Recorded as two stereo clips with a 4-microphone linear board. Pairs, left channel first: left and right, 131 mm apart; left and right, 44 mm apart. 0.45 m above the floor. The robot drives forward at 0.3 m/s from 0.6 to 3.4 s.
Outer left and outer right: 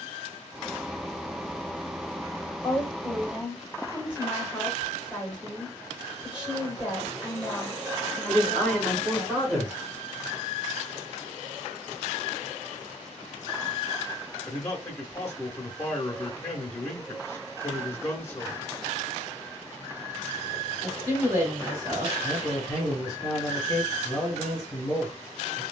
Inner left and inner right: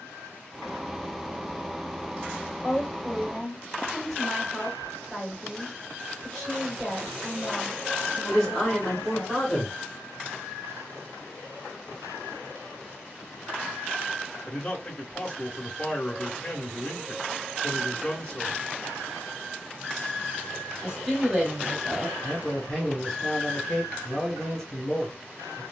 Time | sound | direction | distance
2.6 | a woman speaking | 5° right (ahead or behind) | 1.9 m
8.3 | a man speaking | 5° left (ahead or behind) | 1.3 m
14.5 | a man speaking | 20° left (ahead or behind) | 0.7 m
20.8 | a woman speaking | 25° right (ahead or behind) | 1.2 m
22.2 | a man speaking | 5° left (ahead or behind) | 1.9 m